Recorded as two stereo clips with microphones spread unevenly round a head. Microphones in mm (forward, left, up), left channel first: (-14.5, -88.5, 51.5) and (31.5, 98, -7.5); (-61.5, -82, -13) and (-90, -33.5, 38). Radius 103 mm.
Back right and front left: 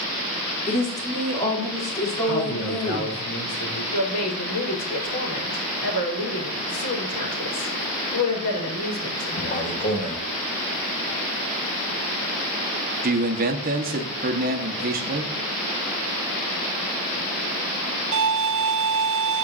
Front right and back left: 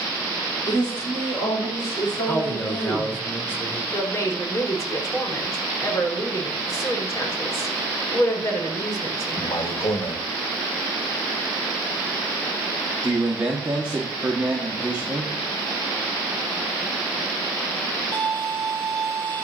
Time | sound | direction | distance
0.7 | a woman speaking | 30° right | 3.5 m
2.3 | a man speaking | 125° right | 4 m
3.9 | a woman speaking | 105° right | 4.5 m
9.4 | a man speaking | 55° right | 1.6 m
13.0 | a man speaking | 35° left | 1.6 m
18.1 | a violin | 90° left | 0.9 m